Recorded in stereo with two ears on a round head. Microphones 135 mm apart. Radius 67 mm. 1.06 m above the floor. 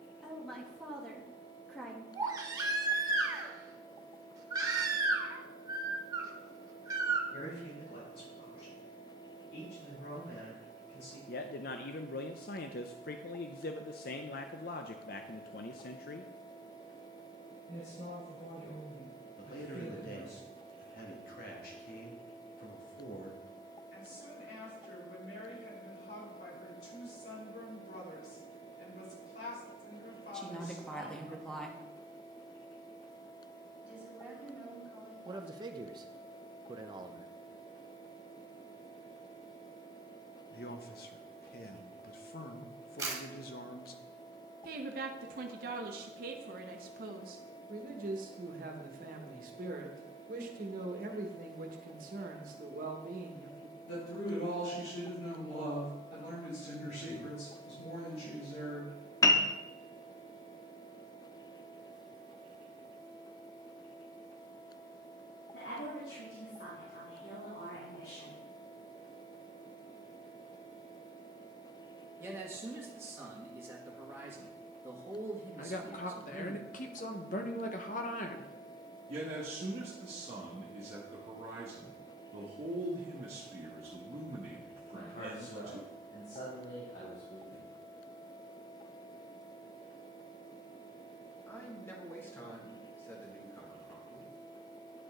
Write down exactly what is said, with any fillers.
Oh, my father, crying. Very few neglect this precaution. Each of the grown men can see. Yet did not even brilliant scientists frequently exhibit the same lack of logic back in the twentieth century? And it's not the body only. But later in the days, a heavy crash came from a ford. And soon after, when Mary had been hugged by her two sunburned brothers and was clasped in her father's... She nodded quietly in reply. Is a rather melancholy... What of the figures? Put in Oliver. The officer, pale but firm, folded his arms. Gave her back the twenty dollars she paid for it, I suppose. Religious who have the family spirit wish to know everything which concerns the well-being of people. That through it all she should have known love and learned its tender secrets was more than she deserved. The ever retreating summit on the hill of our ambition. Yet as soon as the sun is at the horizon, the whole hemisphere... I got caught there and it keeps on burning like a hot iron. Yet as soon as the sun is at the horizon, the whole hemisphere is illuminated from head to toe. And suddenly I was weeping. I never waste time, said the newcomer promptly.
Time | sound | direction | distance
0.2 | a woman speaking | 5° left (ahead or behind) | 1.3 m
2.1 | a baby crying | 25° right (ahead or behind) | 1.0 m
7.3 | a man speaking | 75° left (ahead or behind) | 4.5 m
11.3 | a man speaking | 60° left (ahead or behind) | 0.5 m
17.7 | a woman speaking | 50° left (ahead or behind) | 3 m
19.4 | a man speaking | 60° left (ahead or behind) | 1.8 m
23.9 | a woman speaking | 70° left (ahead or behind) | 4.5 m
30.3 | a woman speaking | 5° left (ahead or behind) | 1.1 m
33.8 | a woman speaking | 10° right (ahead or behind) | 2.5 m
35.2 | a man speaking | 25° right (ahead or behind) | 0.7 m
40.5 | a man speaking | 65° left (ahead or behind) | 0.9 m
43.0 | a camera shutter | 20° right (ahead or behind) | 2.5 m
44.6 | a woman speaking | 60° right (ahead or behind) | 0.9 m
47.7 | a man speaking | 55° right (ahead or behind) | 1.3 m
53.9 | a woman speaking | 75° left (ahead or behind) | 4 m
59.2 | a piano | 20° left (ahead or behind) | 0.6 m
65.5 | a woman speaking | 75° left (ahead or behind) | 2.5 m
72.2 | a man speaking | 15° right (ahead or behind) | 1.7 m
75.6 | a woman speaking | 50° left (ahead or behind) | 1.0 m
79.1 | a man speaking | 45° right (ahead or behind) | 1.4 m
84.9 | a man speaking | 80° left | 2.5 m
91.5 | a man speaking | 15° left (ahead or behind) | 1.7 m